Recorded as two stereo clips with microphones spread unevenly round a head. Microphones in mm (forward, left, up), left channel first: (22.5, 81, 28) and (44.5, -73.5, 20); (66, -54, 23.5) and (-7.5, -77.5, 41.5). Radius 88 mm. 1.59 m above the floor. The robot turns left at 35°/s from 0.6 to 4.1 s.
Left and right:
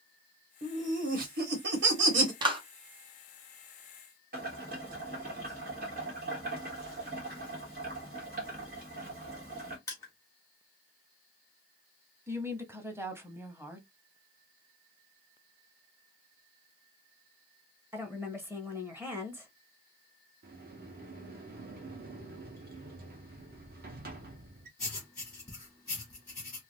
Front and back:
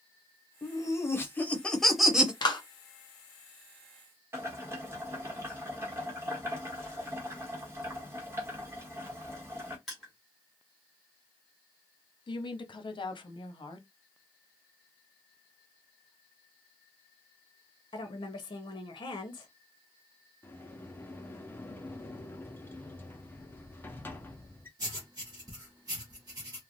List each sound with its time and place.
0.6 s laughter: 25° right, 1.3 m; by 2.3 s 85° right, 1.3 m
2.4 s a clap: 15° right, 0.9 m; by 2.6 s 25° right, 0.9 m
4.3 s boiling: 120° right, 1.2 m
9.9 s crushing: 135° left, 1.0 m
12.3 s a woman speaking: 5° right, 0.8 m
17.9 s a woman speaking: 5° right, 0.7 m
20.4 s a sliding door: 50° right, 0.8 m
24.8 s writing: 175° left, 1.4 m